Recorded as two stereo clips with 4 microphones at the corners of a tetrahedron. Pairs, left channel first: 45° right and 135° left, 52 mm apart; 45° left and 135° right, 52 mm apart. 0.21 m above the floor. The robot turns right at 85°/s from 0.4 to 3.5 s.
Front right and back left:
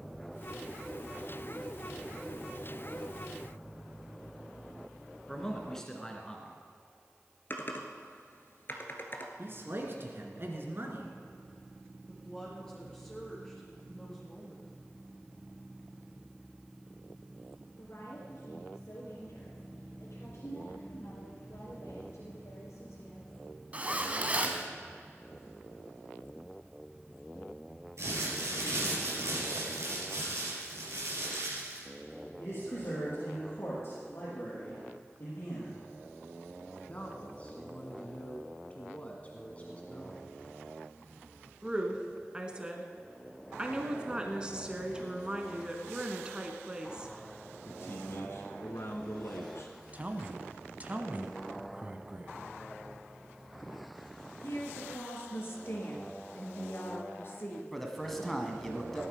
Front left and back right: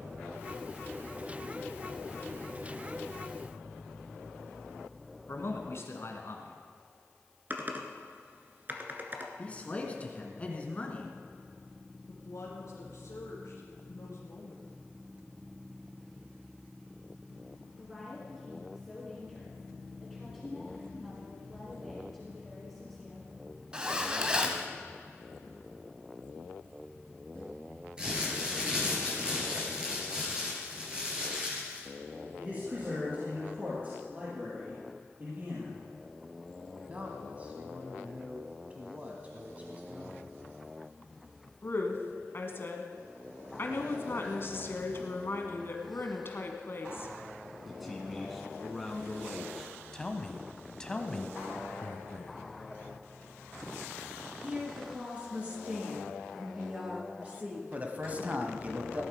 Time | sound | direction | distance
5.3 | a man speaking | 35° left | 2.5 m
7.5 | typing on a keyboard | 85° right | 1.6 m
9.4 | a man speaking | 105° left | 2.5 m
12.1 | a woman speaking | 30° left | 3.5 m
17.8 | a woman speaking | 55° right | 3 m
23.7 | a zipper | 165° left | 1.4 m
28.0 | crumpling | 150° left | 4.5 m
32.4 | a man speaking | 80° right | 5.5 m
36.9 | a man speaking | 90° right | 1.3 m
41.6 | a woman speaking | 70° left | 1.6 m
47.6 | a man speaking | 50° right | 1.8 m
49.9 | a man speaking | 110° left | 1.2 m
54.4 | a woman speaking | 75° right | 3 m
57.7 | a man speaking | 125° right | 1.3 m